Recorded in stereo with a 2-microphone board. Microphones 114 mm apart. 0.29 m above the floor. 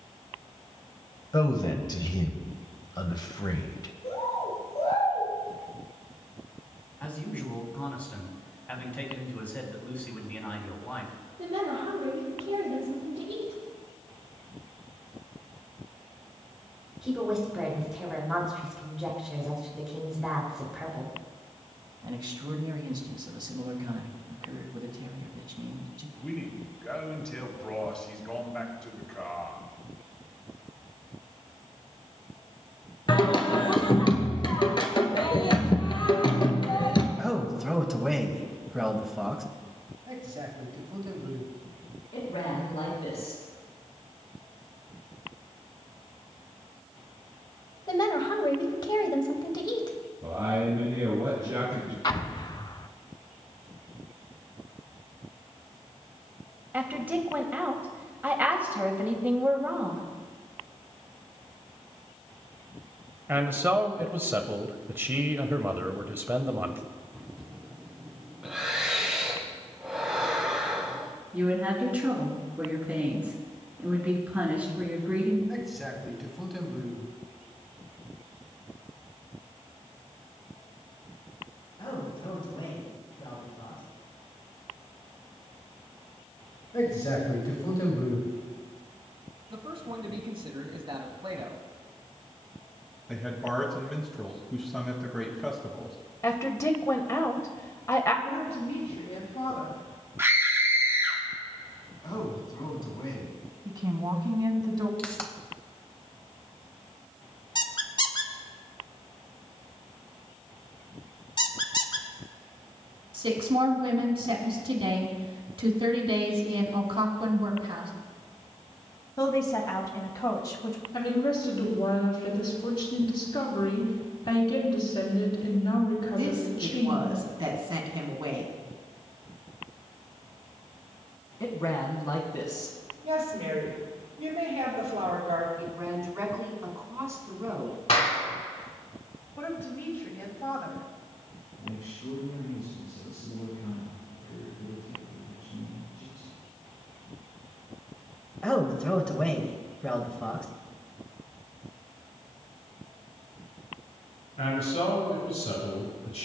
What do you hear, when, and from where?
1.3 s a man speaking: 35° left (ahead or behind), 1.1 m
4.0 s a bird: 75° left (ahead or behind), 4 m
7.0 s a man speaking: 15° left (ahead or behind), 2.5 m
11.4 s a woman speaking: 75° right (ahead or behind), 4.5 m
17.0 s a woman speaking: 5° right (ahead or behind), 4.5 m
22.0 s a man speaking: 40° right (ahead or behind), 1.6 m
26.2 s a man speaking: 5° left (ahead or behind), 2.0 m
33.1 s singing: 45° left (ahead or behind), 1.1 m
37.2 s a man speaking: centre (ahead or behind), 1.4 m
40.1 s a man speaking: 45° right (ahead or behind), 1.9 m
42.1 s a man speaking: 65° left (ahead or behind), 5 m
47.9 s a woman speaking: 40° left (ahead or behind), 1.3 m
50.2 s a man speaking: 30° right (ahead or behind), 5.5 m
52.0 s an explosion: 40° left (ahead or behind), 0.6 m
56.7 s a woman speaking: 15° right (ahead or behind), 1.5 m
63.3 s a man speaking: 20° right (ahead or behind), 1.0 m
67.1 s breathing: 5° right (ahead or behind), 4.5 m
71.3 s a woman speaking: 15° right (ahead or behind), 3.5 m
75.5 s a man speaking: centre (ahead or behind), 2 m
81.8 s a man speaking: 45° left (ahead or behind), 6.5 m
86.7 s a man speaking: 40° left (ahead or behind), 3.5 m
89.5 s a man speaking: 50° right (ahead or behind), 2.0 m
93.1 s a man speaking: 5° left (ahead or behind), 1.4 m
96.2 s a woman speaking: 25° left (ahead or behind), 1.0 m
98.2 s a woman speaking: 65° left (ahead or behind), 4.5 m
100.2 s a scream: 25° right (ahead or behind), 3 m
102.0 s a man speaking: 40° left (ahead or behind), 3 m
103.7 s a woman speaking: 40° right (ahead or behind), 1.9 m
105.0 s a pop: 10° left (ahead or behind), 1.2 m
107.5 s a squeak: 40° left (ahead or behind), 0.7 m
113.1 s a woman speaking: 55° right (ahead or behind), 2.5 m
119.2 s a woman speaking: 30° left (ahead or behind), 1.6 m
120.9 s a woman speaking: 50° left (ahead or behind), 3.5 m
126.2 s a woman speaking: 45° right (ahead or behind), 2.5 m
131.4 s a man speaking: 30° left (ahead or behind), 2 m
133.0 s a woman speaking: 70° right (ahead or behind), 4.5 m
135.6 s a woman speaking: 25° right (ahead or behind), 3 m
137.9 s a clap: 65° left (ahead or behind), 3 m
139.4 s a woman speaking: 25° left (ahead or behind), 2 m
141.6 s a man speaking: 65° left (ahead or behind), 5.5 m
148.4 s a man speaking: 10° left (ahead or behind), 1.2 m
154.4 s a man speaking: 70° left (ahead or behind), 5 m